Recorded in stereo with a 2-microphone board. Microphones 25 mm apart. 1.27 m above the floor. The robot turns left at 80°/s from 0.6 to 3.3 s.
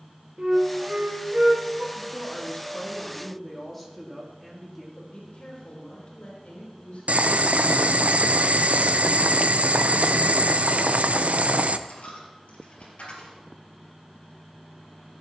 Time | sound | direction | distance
0.4 | a flute | 45° right | 1.8 m
1.9 | a woman speaking | 115° left | 3 m
5.0 | a woman speaking | 65° left (ahead or behind) | 4 m
7.1 | boiling | 80° right | 0.6 m
11.9 | a dropped coin | 75° left (ahead or behind) | 4 m